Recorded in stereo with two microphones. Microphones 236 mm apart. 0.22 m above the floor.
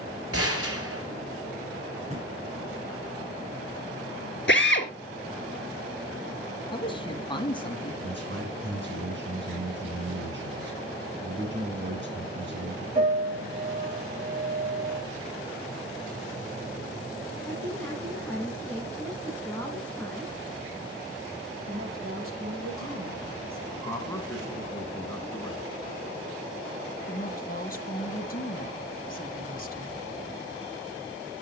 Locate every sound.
0.3 s a gunshot: 75° right (ahead or behind), 4 m
2.1 s a thud: 30° right (ahead or behind), 7 m
4.5 s a drill: 50° left (ahead or behind), 1.8 m
6.7 s a man speaking: 20° left (ahead or behind), 2 m
8.0 s a man speaking: 55° right (ahead or behind), 3.5 m
12.9 s a piano: 35° right (ahead or behind), 4 m
17.4 s a woman speaking: 10° left (ahead or behind), 9 m
21.7 s a woman speaking: 65° right (ahead or behind), 4.5 m
23.7 s a man speaking: 15° left (ahead or behind), 1.9 m
27.1 s a woman speaking: 40° left (ahead or behind), 1.6 m